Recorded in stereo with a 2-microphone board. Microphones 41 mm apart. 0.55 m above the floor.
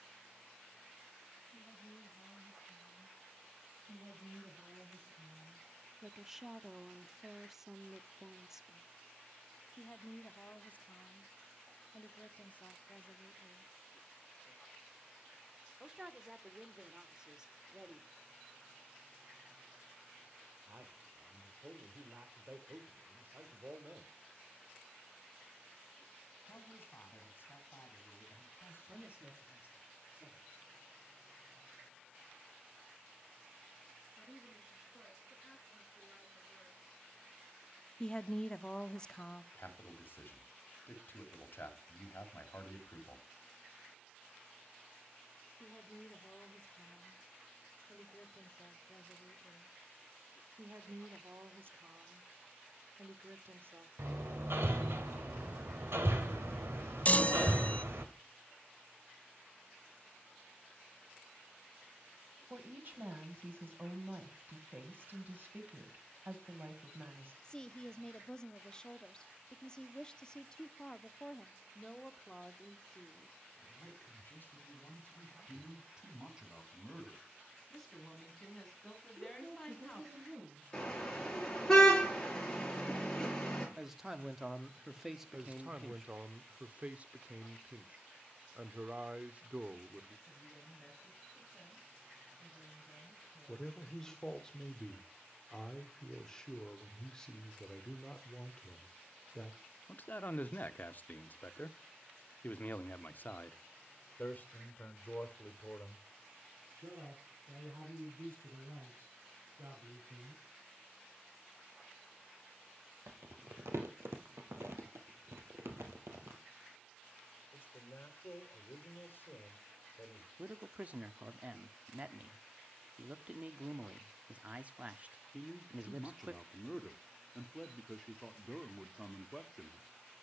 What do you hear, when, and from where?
1.5 s a woman speaking: centre (ahead or behind), 5 m; by 3.2 s 10° left (ahead or behind), 5 m
3.9 s a woman speaking: 80° right, 6.5 m
6.0 s a woman speaking: 10° right (ahead or behind), 0.7 m
9.8 s a woman speaking: 40° left (ahead or behind), 0.9 m
15.8 s a man speaking: 15° right (ahead or behind), 1.4 m
20.7 s a man speaking: 45° right (ahead or behind), 1.9 m
26.5 s a man speaking: 55° left (ahead or behind), 4 m
28.9 s a man speaking: 35° right (ahead or behind), 6.5 m
34.2 s a woman speaking: 10° right (ahead or behind), 8 m
38.0 s a woman speaking: 20° left (ahead or behind), 0.6 m
39.5 s a man speaking: 50° left (ahead or behind), 3 m
45.6 s a woman speaking: 25° left (ahead or behind), 1.4 m
50.6 s a woman speaking: 60° right (ahead or behind), 1.3 m
54.0 s hammering: 70° right (ahead or behind), 2 m
57.0 s a chime: 35° left (ahead or behind), 0.6 m
62.5 s a woman speaking: 45° right (ahead or behind), 3 m
67.4 s a woman speaking: 20° left (ahead or behind), 0.8 m
71.8 s a woman speaking: 10° left (ahead or behind), 1.2 m
73.6 s a man speaking: 45° left (ahead or behind), 4 m
75.5 s a man speaking: 15° right (ahead or behind), 4 m
77.7 s a woman speaking: 5° left (ahead or behind), 5 m
79.2 s a woman speaking: 65° right (ahead or behind), 6.5 m
80.7 s a car horn: 15° left (ahead or behind), 6 m
83.8 s a man speaking: 10° right (ahead or behind), 1.2 m
85.3 s a man speaking: 30° right (ahead or behind), 1.1 m
90.3 s a woman speaking: 5° left (ahead or behind), 4 m
93.5 s a man speaking: 15° left (ahead or behind), 1.9 m
99.9 s a man speaking: 45° left (ahead or behind), 0.9 m
104.2 s a man speaking: 40° left (ahead or behind), 1.4 m
106.7 s a man speaking: 80° right, 7 m
113.1 s crumpling: 80° right, 2.5 m
117.5 s a man speaking: 55° left (ahead or behind), 2.5 m
120.4 s a man speaking: 35° right (ahead or behind), 0.8 m
125.3 s a man speaking: centre (ahead or behind), 0.9 m